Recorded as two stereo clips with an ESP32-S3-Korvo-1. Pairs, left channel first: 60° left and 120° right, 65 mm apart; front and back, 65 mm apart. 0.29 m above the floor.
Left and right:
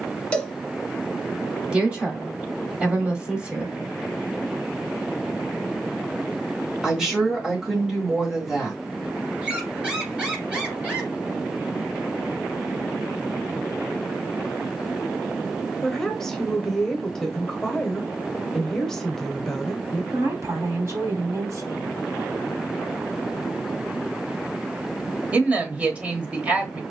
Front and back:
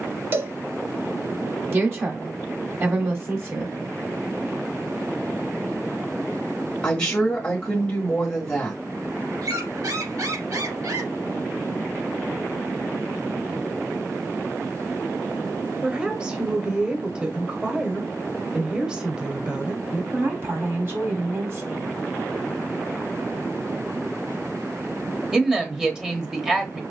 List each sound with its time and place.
0.3 s a cowbell: 135° left, 1.1 m
1.7 s a woman speaking: 175° left, 1.5 m
6.8 s a woman speaking: 55° right, 1.3 m
9.4 s a squeak: 165° left, 2.5 m
15.8 s a woman speaking: 130° left, 1.0 m
20.1 s a woman speaking: 145° right, 2.5 m
25.3 s a woman speaking: 120° right, 1.2 m